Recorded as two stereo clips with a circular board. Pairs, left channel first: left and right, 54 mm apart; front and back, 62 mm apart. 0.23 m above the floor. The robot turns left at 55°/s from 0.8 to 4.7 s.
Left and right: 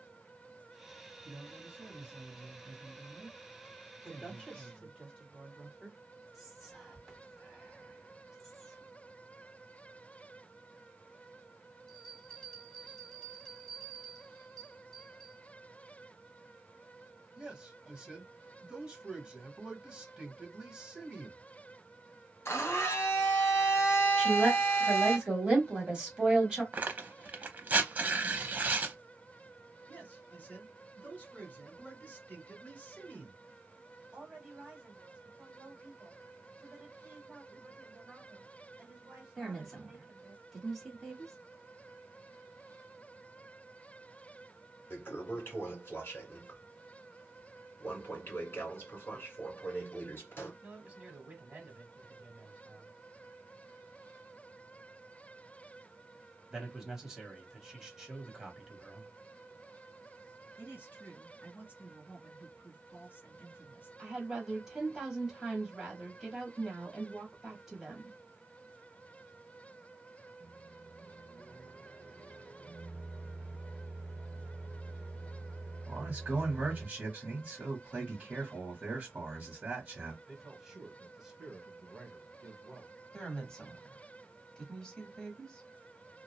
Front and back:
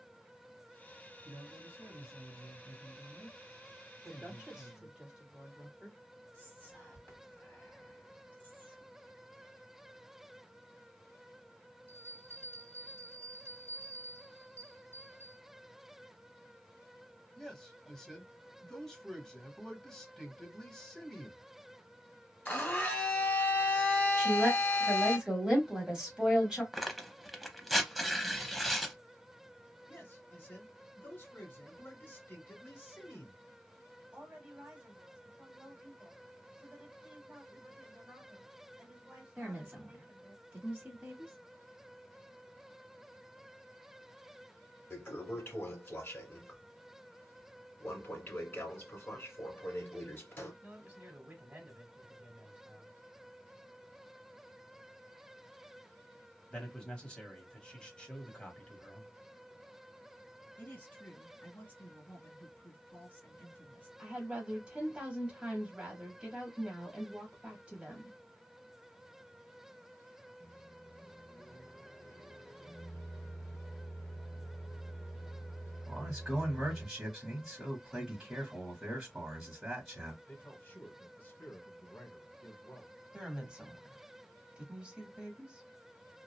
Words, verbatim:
The Duchess suggested Lord Rufford. Yes, I said, those, for example, are distinctively simian. She let her legs go limp like a spoiled child. Yes, I said, those, for example, are distinctively simian. Already rising from low people, so that it pleased not Ibrahim Donato and his wife. There a minute somewhere. Didn't you see the babies? The Gerber toilet flushing. one point two eight gallons per flush, four point eight liters per. No, it was near the width and end of it that the D M A was found. Then it was necessary that she should show the copy to her uncle. It is true. I once knew a woman who proved false and infamous. I had rather ten thousand times rather get out now and walk back to them. Honest going merchant ships ain't so plaguey careful with their spars as that chap. They felt sure that the spirit of the writer would give well. They're a minute somewhere. Didn't you see the babies?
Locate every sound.
1.2 s a man speaking: 115° right, 2.5 m; by 5.0 s 55° left, 2.5 m
4.0 s a woman speaking: 160° left, 1.6 m; by 6.0 s 120° left, 1.6 m
6.3 s whispering: 5° right, 1.8 m
11.9 s a bell: 175° left, 1.4 m
17.4 s a man speaking: 70° right, 1.0 m
22.4 s a blender: 60° left, 1.1 m
24.2 s a woman speaking: 125° right, 1.6 m
26.7 s tearing paper: 90° right, 0.5 m
29.9 s a man speaking: 40° left, 2 m
34.1 s a woman speaking: 140° right, 1.7 m
39.4 s a woman speaking: 165° left, 1.2 m
44.9 s a toilet flushing: 50° left, 1.4 m
50.6 s a man speaking: 140° right, 1.3 m
56.5 s a man speaking: 30° right, 1.0 m
60.6 s a woman speaking: 55° left, 2 m
64.0 s a woman speaking: 155° right, 1.3 m
70.4 s a microwave: 25° right, 1.1 m
75.9 s a man speaking: 105° right, 1.2 m
80.3 s a man speaking: 15° right, 1.3 m
83.1 s a woman speaking: 135° left, 1.1 m